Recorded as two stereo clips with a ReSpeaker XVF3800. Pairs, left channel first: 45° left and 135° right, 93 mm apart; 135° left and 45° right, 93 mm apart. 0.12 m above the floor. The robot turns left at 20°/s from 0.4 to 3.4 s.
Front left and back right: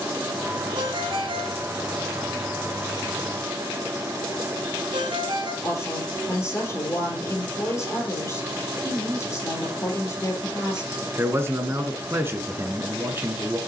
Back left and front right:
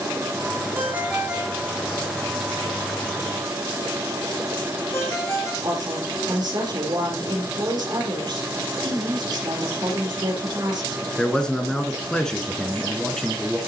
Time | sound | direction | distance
0.8 | a ringtone | 115° right | 1.8 m
5.6 | a woman speaking | 10° right | 3.5 m
11.2 | a man speaking | 150° right | 1.4 m